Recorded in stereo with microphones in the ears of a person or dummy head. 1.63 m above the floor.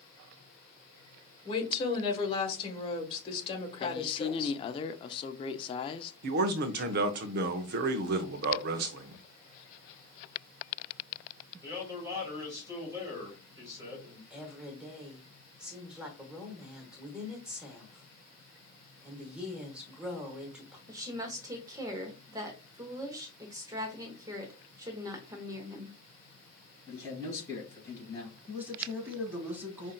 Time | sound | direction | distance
1.4 | a woman speaking | 30° left (ahead or behind) | 1.3 m
3.8 | a man speaking | 30° left (ahead or behind) | 0.5 m
6.2 | a man speaking | 55° right (ahead or behind) | 0.5 m
11.6 | a man speaking | 15° right (ahead or behind) | 2 m
14.3 | a woman speaking | 5° right (ahead or behind) | 1.2 m
20.9 | a woman speaking | 20° right (ahead or behind) | 0.8 m
26.9 | a man speaking | 20° left (ahead or behind) | 3 m
28.5 | a man speaking | 10° right (ahead or behind) | 1.6 m